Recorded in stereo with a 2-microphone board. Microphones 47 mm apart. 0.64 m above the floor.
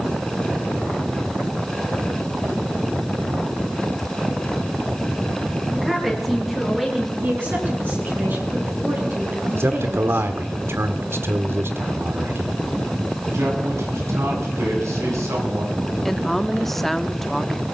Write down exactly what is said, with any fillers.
Cobbett seemed to awaken. He accepted the situation with fortitude. Accepting a lie turned still resistant Roderick. Jack wanted to talk to this, say someone. An ominous sound of talking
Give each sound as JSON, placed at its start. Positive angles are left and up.
{"t": 5.7, "sound": "a woman speaking", "side_deg": -5, "distance_m": 10.0}
{"t": 7.2, "sound": "a woman speaking", "side_deg": -50, "distance_m": 8.5}
{"t": 9.5, "sound": "a man speaking", "side_deg": -55, "distance_m": 1.5}
{"t": 13.3, "sound": "a man speaking", "side_deg": -80, "distance_m": 7.5}
{"t": 16.1, "sound": "a woman speaking", "side_deg": 5, "distance_m": 1.0}